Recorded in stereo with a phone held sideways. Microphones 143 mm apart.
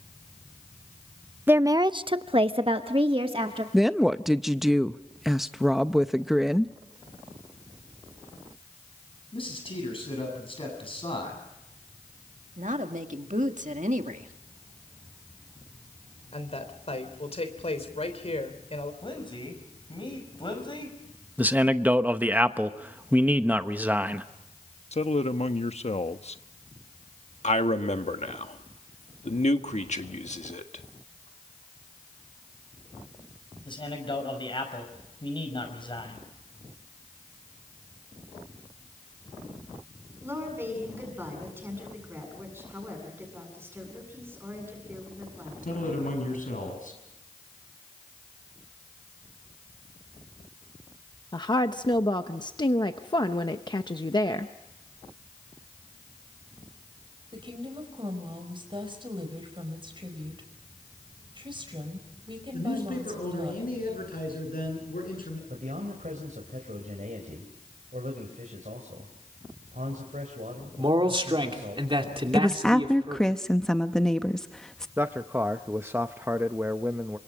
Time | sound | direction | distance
1.5 | a woman speaking | 15° right (ahead or behind) | 0.6 m
3.7 | a woman speaking | centre (ahead or behind) | 0.5 m
9.3 | a man speaking | 40° left (ahead or behind) | 8 m
12.6 | a woman speaking | 60° right (ahead or behind) | 1.9 m
16.3 | a woman speaking | 45° left (ahead or behind) | 3.5 m
19.0 | a man speaking | 35° left (ahead or behind) | 5.5 m
21.4 | a man speaking | 10° right (ahead or behind) | 0.9 m
24.9 | a man speaking | 50° left (ahead or behind) | 1.0 m
27.4 | a man speaking | 55° left (ahead or behind) | 1.6 m
33.6 | a man speaking | 35° left (ahead or behind) | 5.5 m
40.2 | a woman speaking | 15° right (ahead or behind) | 7.5 m
45.6 | a man speaking | 70° left (ahead or behind) | 6 m
51.3 | a woman speaking | 30° left (ahead or behind) | 0.8 m
57.3 | a woman speaking | 35° right (ahead or behind) | 5 m
62.5 | a man speaking | 90° left | 9.5 m
65.5 | a man speaking | 65° right (ahead or behind) | 3.5 m
70.8 | a man speaking | 35° right (ahead or behind) | 2.5 m
72.3 | a woman speaking | 5° left (ahead or behind) | 0.8 m
75.0 | a man speaking | 15° right (ahead or behind) | 0.7 m